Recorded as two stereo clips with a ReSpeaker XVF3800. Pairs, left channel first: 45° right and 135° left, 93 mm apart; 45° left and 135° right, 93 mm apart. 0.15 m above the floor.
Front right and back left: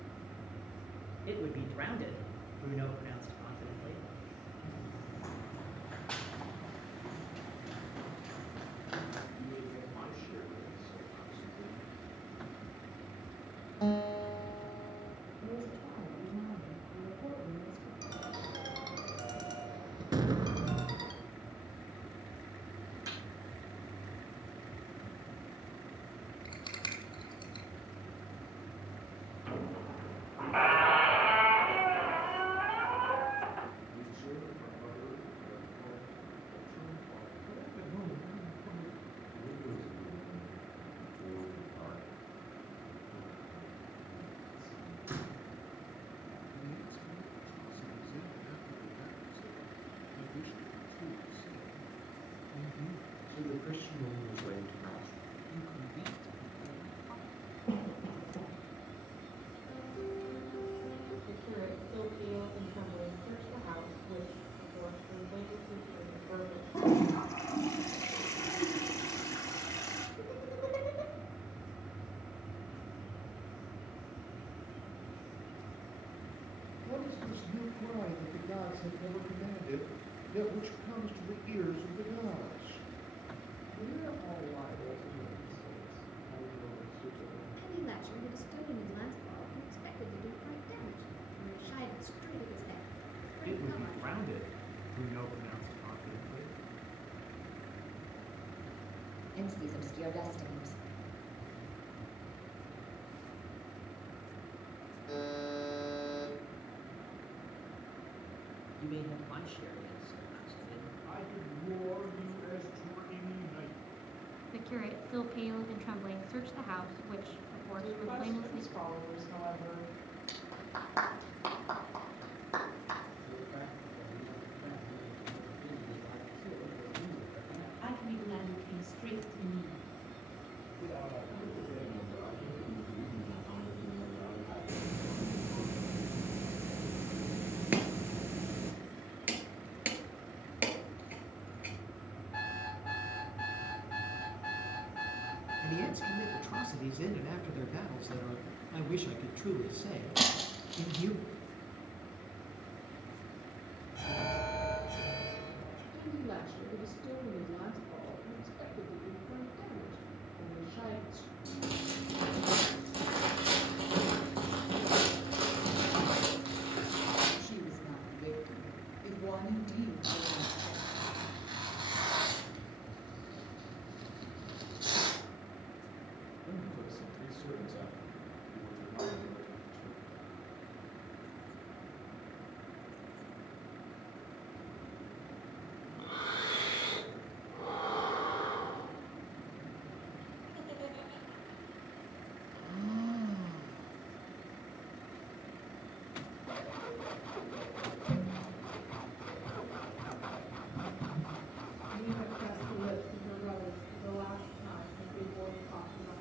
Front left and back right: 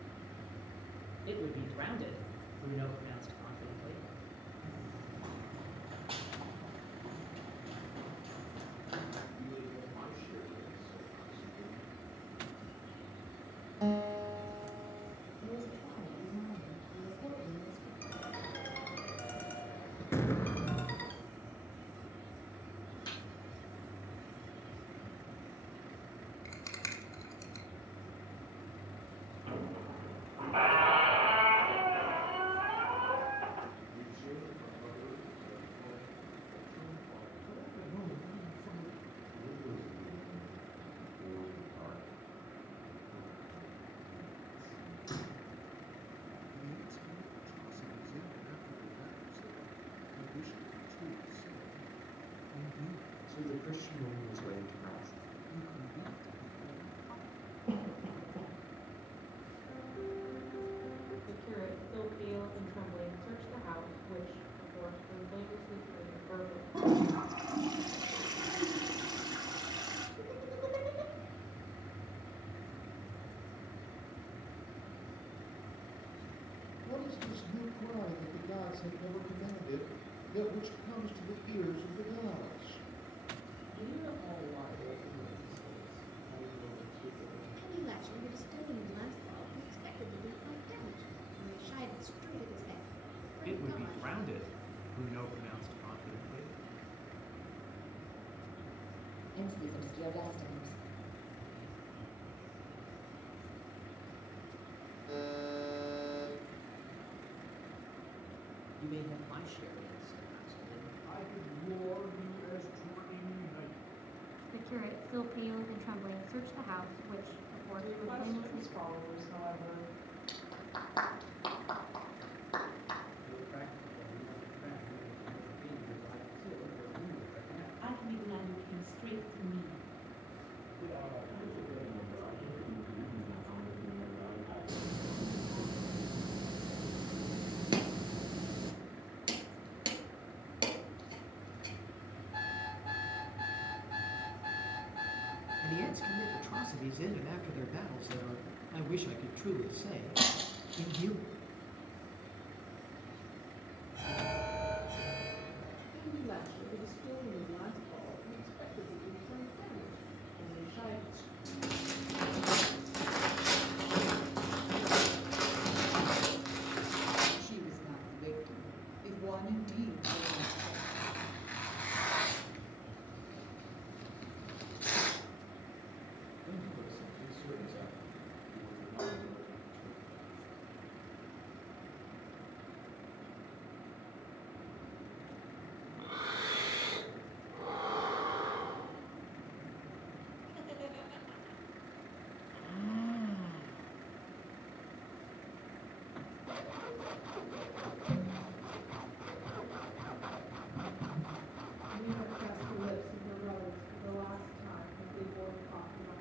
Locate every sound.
1.3 s a man speaking: 165° right, 3 m
4.6 s running footsteps: 65° right, 0.6 m; by 9.2 s 145° right, 3 m
9.3 s a man speaking: 125° right, 6 m
13.8 s a guitar: 85° right, 1.4 m
15.4 s a woman speaking: 105° left, 4.5 m
18.0 s a ringtone: 110° left, 1.7 m
20.1 s an explosion: 100° left, 0.7 m
23.1 s a snare drum: 85° left, 4.5 m
26.4 s a rattle: 10° right, 1.4 m
29.5 s a squeak: 140° right, 3 m
33.9 s a man speaking: 150° right, 6.5 m
37.5 s a man speaking: 65° left, 3 m
39.3 s a man speaking: 105° right, 4 m
45.1 s a door slam: 75° left, 1.5 m
46.5 s a man speaking: 100° right, 1.2 m
53.3 s a man speaking: 15° left, 2.5 m
55.5 s a woman speaking: 40° left, 1.2 m
57.7 s a cough: 100° right, 3 m
59.7 s a piano: straight ahead, 1.2 m
61.3 s a woman speaking: 130° left, 4.5 m
66.7 s a toilet flushing: 100° right, 1.5 m
70.2 s laughter: 100° right, 5 m
76.9 s a man speaking: 65° left, 3 m
83.7 s a woman speaking: 120° right, 8 m
87.6 s a woman speaking: 100° right, 2.5 m
93.5 s a man speaking: 150° left, 1.2 m
99.4 s a woman speaking: 50° left, 3 m
105.1 s a buzzer: 130° right, 7 m
108.8 s a man speaking: 120° right, 2 m
111.0 s a man speaking: 65° left, 1.6 m
114.5 s a woman speaking: 145° right, 1.4 m
117.7 s a woman speaking: 140° right, 4.5 m
120.3 s a clap: 75° left, 4 m
123.2 s a man speaking: 115° left, 3.5 m
127.8 s a woman speaking: 130° right, 4.5 m
130.8 s a man speaking: 130° right, 7 m
134.7 s a hiss: 160° right, 1.9 m
137.7 s chopping: 155° right, 1.8 m
142.3 s an alarm clock: 120° right, 7 m
145.6 s a man speaking: straight behind, 1.6 m
150.2 s breaking glass: 135° right, 1.7 m
153.9 s an alarm: 95° right, 3.5 m
155.9 s a woman speaking: 105° left, 6 m
161.4 s tearing paper: 135° left, 3.5 m
167.4 s a woman speaking: 95° right, 2.5 m
170.0 s tearing paper: 115° left, 2.5 m
176.5 s a man speaking: 130° right, 5 m
179.0 s dishes clattering: 115° left, 5 m
184.6 s breathing: 90° right, 4 m
190.5 s laughter: 140° left, 3.5 m
192.5 s a blender: 115° left, 0.6 m
196.5 s scissors: 90° right, 1.1 m
201.9 s a woman speaking: 105° right, 8 m